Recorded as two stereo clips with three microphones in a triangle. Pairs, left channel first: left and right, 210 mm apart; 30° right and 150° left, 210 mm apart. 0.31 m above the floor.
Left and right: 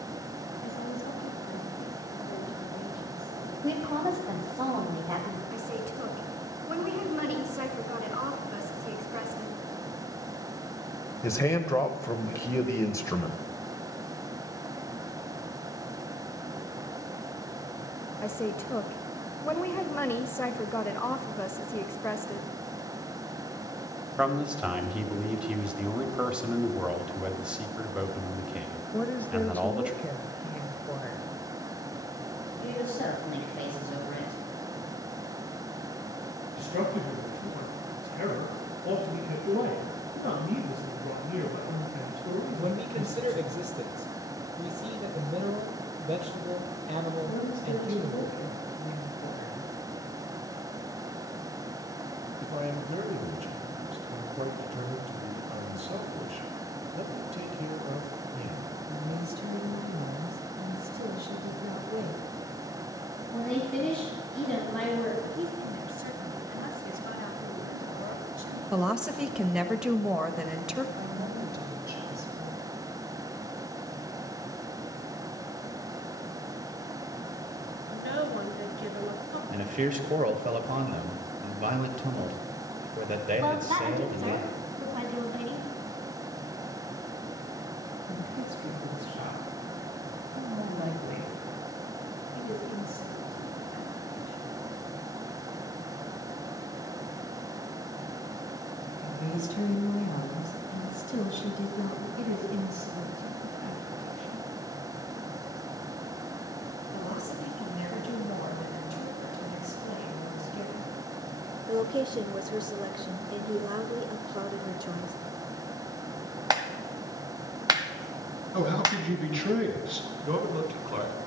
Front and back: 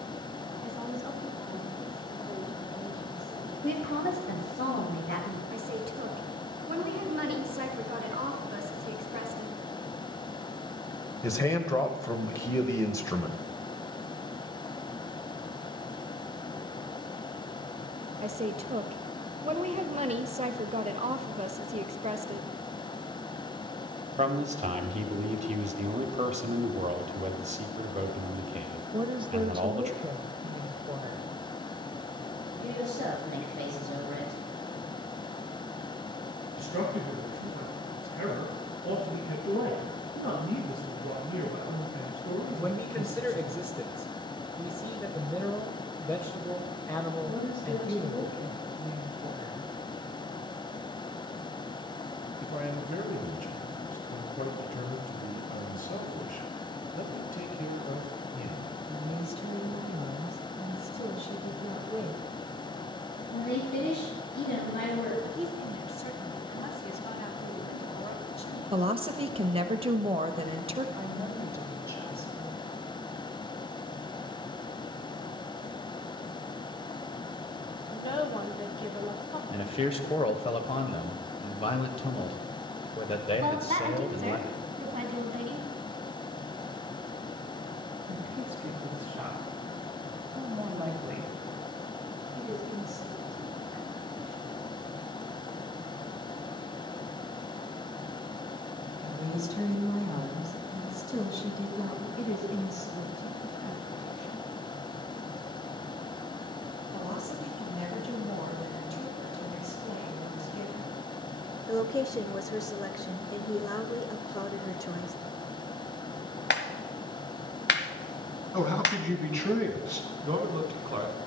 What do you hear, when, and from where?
0.6 s a woman speaking: 50° left, 3.5 m; by 3.5 s 40° left, 7.5 m
3.6 s a woman speaking: 20° right, 2 m
5.5 s a woman speaking: 145° right, 2.5 m
11.2 s a man speaking: 30° left, 1.4 m
18.2 s a woman speaking: 160° left, 1.0 m
24.2 s a man speaking: 170° right, 1.5 m
28.9 s a woman speaking: 160° left, 0.9 m
32.5 s a woman speaking: 10° left, 6.5 m
36.6 s a man speaking: 45° right, 5 m
42.6 s a man speaking: 100° right, 1.3 m
47.3 s a woman speaking: 40° left, 5.5 m
52.4 s a man speaking: 45° right, 1.8 m
58.9 s a woman speaking: 80° right, 1.8 m
63.3 s a woman speaking: 5° left, 3.5 m
65.2 s a woman speaking: 90° right, 3 m
68.7 s a woman speaking: 175° right, 1.0 m
71.0 s a woman speaking: 130° right, 3.5 m
77.9 s a woman speaking: 95° right, 1.9 m
79.5 s a man speaking: 75° right, 1.6 m
83.4 s a woman speaking: 150° right, 3 m
88.1 s a woman speaking: 130° right, 3 m
92.3 s a woman speaking: 60° left, 5 m
99.0 s a woman speaking: 40° left, 2.5 m
102.2 s a woman speaking: 90° right, 4.5 m
106.9 s a woman speaking: 30° left, 7.5 m
111.7 s a woman speaking: 70° right, 0.9 m
116.5 s a clap: 20° right, 1.1 m
118.5 s a man speaking: 105° right, 3 m
120.2 s a man speaking: 145° right, 2.5 m